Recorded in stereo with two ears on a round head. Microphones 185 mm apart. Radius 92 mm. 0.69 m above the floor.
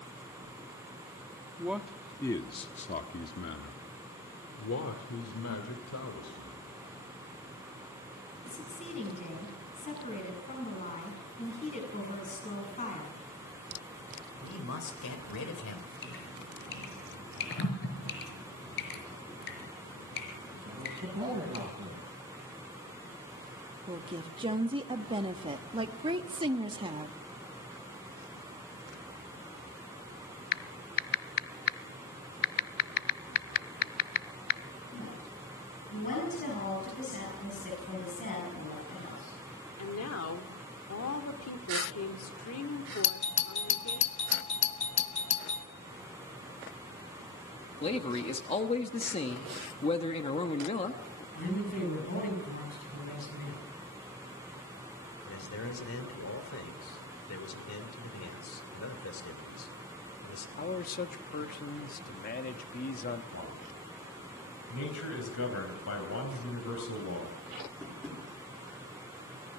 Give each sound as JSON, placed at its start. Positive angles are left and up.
{"t": 1.6, "sound": "a man speaking", "side_deg": -10, "distance_m": 0.9}
{"t": 8.4, "sound": "a woman speaking", "side_deg": 30, "distance_m": 8.0}
{"t": 14.4, "sound": "a man speaking", "side_deg": 70, "distance_m": 3.5}
{"t": 16.0, "sound": "dripping", "side_deg": 55, "distance_m": 5.5}
{"t": 20.6, "sound": "a man speaking", "side_deg": -25, "distance_m": 6.5}
{"t": 23.9, "sound": "a woman speaking", "side_deg": -25, "distance_m": 1.1}
{"t": 30.5, "sound": "typing on a keyboard", "side_deg": 45, "distance_m": 0.6}
{"t": 34.9, "sound": "a woman speaking", "side_deg": 40, "distance_m": 6.5}
{"t": 39.8, "sound": "a woman speaking", "side_deg": 70, "distance_m": 1.7}
{"t": 43.0, "sound": "a doorbell", "side_deg": 30, "distance_m": 1.3}
{"t": 47.8, "sound": "a man speaking", "side_deg": 25, "distance_m": 1.1}
{"t": 51.4, "sound": "a man speaking", "side_deg": 45, "distance_m": 6.5}
{"t": 55.3, "sound": "a man speaking", "side_deg": 70, "distance_m": 3.0}
{"t": 60.6, "sound": "a man speaking", "side_deg": 40, "distance_m": 1.0}
{"t": 63.3, "sound": "a man speaking", "side_deg": 75, "distance_m": 3.5}
{"t": 67.8, "sound": "tapping", "side_deg": 5, "distance_m": 7.5}